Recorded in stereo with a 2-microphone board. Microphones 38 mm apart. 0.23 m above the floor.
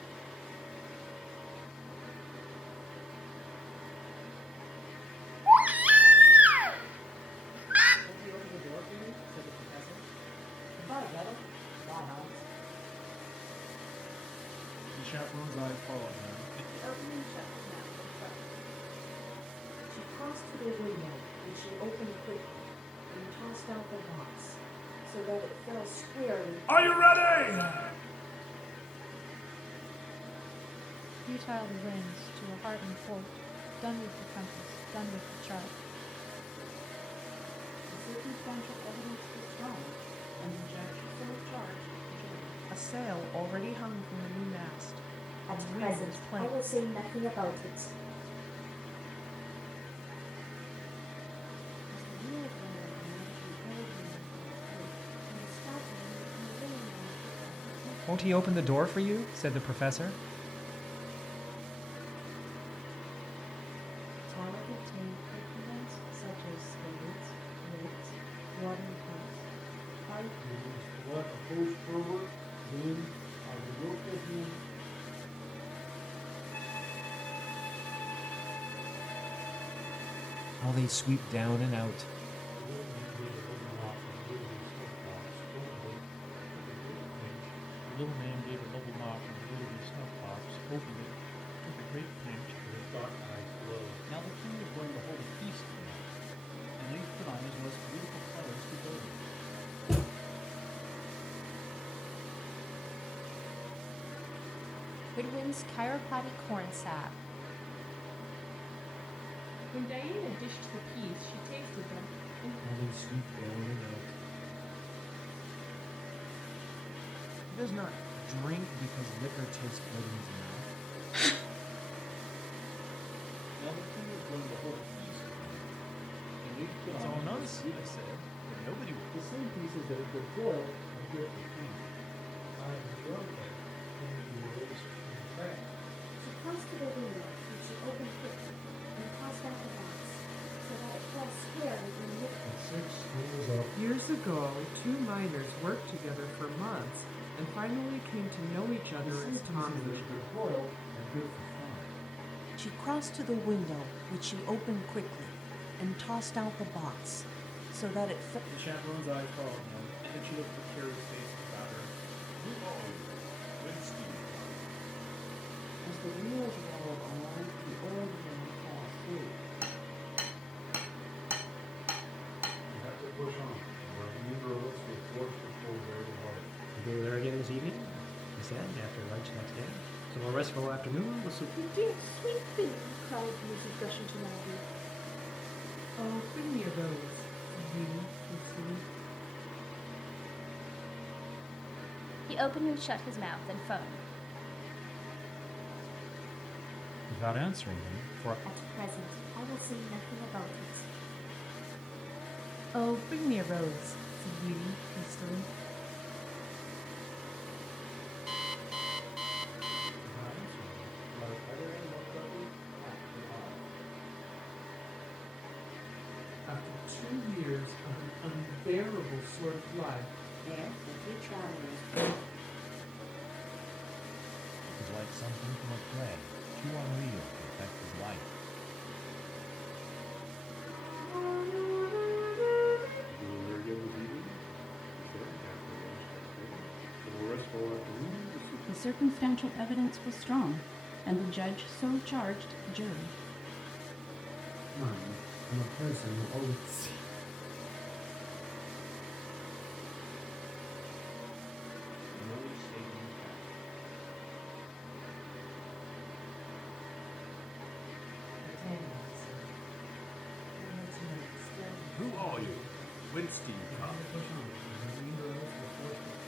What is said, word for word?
Chaperone's eye followed her. Opening Chaperone's mouth in front. She crossed to the window, which she opened quickly, and tossed out the box, so that it fell squarely. Are you ready? Futile the winds to a heart in port, done with the compass, done with the chart. The circumstantial evidence was strong, and the judge so charged. A sail already hung from the new mast. At present, I will say nothing about it. As the wheels went over and won't he open the door for you? Said the professor. Delicate tin implements such as spades, lids, watering pots, pipe. What a post forward. Then I looked at him. How they sweep down and out. The little man gave a double knock on the lid of his snuff box, opened it, took a great pinch, and his dark eyes glowed. Now the king was going to hold a feast tonight, and he put on his most beautiful colors to go with. Goodwin's chiropatty corn sap. When Diana dished the peas, she tasted them. And they sweet down and out. He does not drink because liquor tastes good in his mouth. Now the king is going to hold a feast. And we put on all nuts, I said. But nobody will. The same pieces that have been boiled and get the king. I am drunk there. She crossed to the window, and she opened quickly, and tossed out the box, so that it fell squarely in the middle. Six schools up. Years ago, two miners worked together for months, and finally came to know each other as Tom and Jerry. She crossed to the window, which she opened quickly, and tossed out the box, so that it fell. The chaperone's eye followed him, and then she looked at Carrie's face about her. Who are you? When's Steve? As the wheels rolled on, the old man fell asleep. You have to push on. You girls were forced to pull very hard. We'll go there again this evening, he said, after lunch next day. Some more restful afternoon with some... Dear sweet thing, cried Missus Gushington Abbey. Oh, bring me a rose, said he, so sweet. He opened and shut his mouth and phoned. Without answering him, for... At present, I will say nothing about it. Oh, bring me a rose, said Beauty, hastily. After two years of an unbearable sort of life, there the three travelers... It was like something from a play. Too unreal to affect his life. The circumstantial evidence was strong, and the judge so charged the jury. Mine, I'm a person who always... Who are you? Whence do you come?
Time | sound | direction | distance
5.5 | a baby crying | 40° right (ahead or behind) | 1.4 m
8.1 | a man speaking | 75° right (ahead or behind) | 4.5 m
10.8 | a man speaking | 80° right | 8.5 m
14.9 | a man speaking | 20° left (ahead or behind) | 1.3 m
16.7 | a woman speaking | 75° right (ahead or behind) | 10 m
19.9 | a woman speaking | 65° right (ahead or behind) | 8 m
26.7 | a shout | 60° left (ahead or behind) | 2 m
31.3 | a woman speaking | 25° right (ahead or behind) | 1.1 m
37.9 | a woman speaking | 70° right (ahead or behind) | 10 m
42.7 | a woman speaking | 25° right (ahead or behind) | 1.4 m
45.5 | a woman speaking | 65° right (ahead or behind) | 8.5 m
51.9 | a woman speaking | centre (ahead or behind) | 4 m
58.1 | a man speaking | 15° right (ahead or behind) | 1.0 m
64.2 | a woman speaking | 80° right | 7 m
70.4 | a man speaking | 15° right (ahead or behind) | 7.5 m
76.5 | a violin | 60° left (ahead or behind) | 3.5 m
80.6 | a man speaking | 5° left (ahead or behind) | 1.1 m
82.6 | a man speaking | 80° right | 9.5 m
87.9 | a man speaking | 30° left (ahead or behind) | 1.2 m
92.6 | a man speaking | 55° right (ahead or behind) | 8.5 m
94.1 | a man speaking | 25° left (ahead or behind) | 1.7 m
99.9 | a thud | 10° right (ahead or behind) | 5.5 m
105.2 | a woman speaking | 10° left (ahead or behind) | 1.3 m
109.7 | a woman speaking | 35° right (ahead or behind) | 4 m
112.6 | a man speaking | 75° right (ahead or behind) | 6.5 m
117.5 | a man speaking | 30° right (ahead or behind) | 1.0 m
121.1 | a gasp | 10° left (ahead or behind) | 2.5 m
123.6 | a man speaking | 40° right (ahead or behind) | 6 m
126.9 | a man speaking | 15° left (ahead or behind) | 1.4 m
129.1 | a man speaking | 20° right (ahead or behind) | 3 m
132.6 | a man speaking | 10° right (ahead or behind) | 7 m
136.2 | a woman speaking | 80° right | 9.5 m
142.4 | a man speaking | 30° right (ahead or behind) | 5.5 m
143.8 | a woman speaking | 60° right (ahead or behind) | 1.9 m
149.0 | a man speaking | 80° right | 8.5 m
152.6 | a woman speaking | 5° right (ahead or behind) | 1.1 m
158.5 | a man speaking | 60° right (ahead or behind) | 4 m
162.4 | a man speaking | 20° right (ahead or behind) | 4 m
165.8 | a woman speaking | 20° right (ahead or behind) | 7 m
169.6 | hammering | 85° right | 3.5 m
172.7 | a man speaking | 50° right (ahead or behind) | 8 m
176.8 | a man speaking | 15° right (ahead or behind) | 2 m
181.6 | a woman speaking | 35° left (ahead or behind) | 3 m
186.0 | a woman speaking | 45° right (ahead or behind) | 4.5 m
192.3 | a woman speaking | 20° left (ahead or behind) | 1.1 m
197.1 | a man speaking | 15° left (ahead or behind) | 1.1 m
198.4 | a woman speaking | 55° right (ahead or behind) | 2.5 m
202.7 | a woman speaking | 10° right (ahead or behind) | 1.1 m
208.3 | an alarm clock | 15° right (ahead or behind) | 1.3 m
210.0 | a man speaking | 55° right (ahead or behind) | 4.5 m
211.4 | a man speaking | 75° right (ahead or behind) | 8.5 m
216.5 | a woman speaking | 75° right (ahead or behind) | 7.5 m
220.4 | a woman speaking | centre (ahead or behind) | 4.5 m
221.9 | a pop | 60° left (ahead or behind) | 2.5 m
224.7 | a man speaking | 20° right (ahead or behind) | 1.2 m
230.7 | a flute | 65° right (ahead or behind) | 5.5 m
233.1 | a man speaking | 65° left (ahead or behind) | 3.5 m
238.7 | a woman speaking | 10° left (ahead or behind) | 1.4 m
244.7 | a woman speaking | 70° right (ahead or behind) | 4.5 m
246.6 | whispering | 25° right (ahead or behind) | 3.5 m
252.1 | a man speaking | 15° right (ahead or behind) | 5.5 m
258.4 | a woman speaking | 70° right (ahead or behind) | 10 m
262.0 | a man speaking | 60° left (ahead or behind) | 2.5 m
263.7 | a man speaking | 70° left (ahead or behind) | 4 m